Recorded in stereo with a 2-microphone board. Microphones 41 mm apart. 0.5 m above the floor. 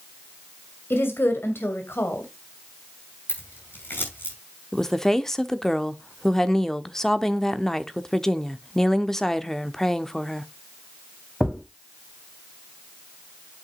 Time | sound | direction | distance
0.9 | a woman speaking | 65° left (ahead or behind) | 2 m
3.3 | scissors | 55° left (ahead or behind) | 5.5 m
4.7 | a woman speaking | 10° left (ahead or behind) | 0.8 m
11.4 | a thud | 10° left (ahead or behind) | 1.7 m